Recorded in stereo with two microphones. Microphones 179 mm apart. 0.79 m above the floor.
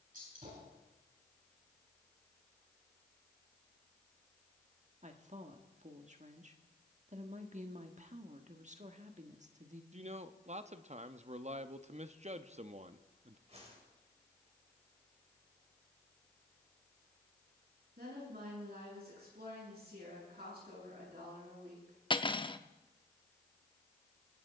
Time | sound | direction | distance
0.1 | a gunshot | 50° right (ahead or behind) | 9 m
5.0 | a woman speaking | 40° right (ahead or behind) | 1.5 m
9.9 | a man speaking | 40° right (ahead or behind) | 0.7 m
13.5 | a whoosh | 35° right (ahead or behind) | 3.5 m
18.0 | a woman speaking | 60° right (ahead or behind) | 9.5 m
22.1 | cutlery clinking | 25° left (ahead or behind) | 0.7 m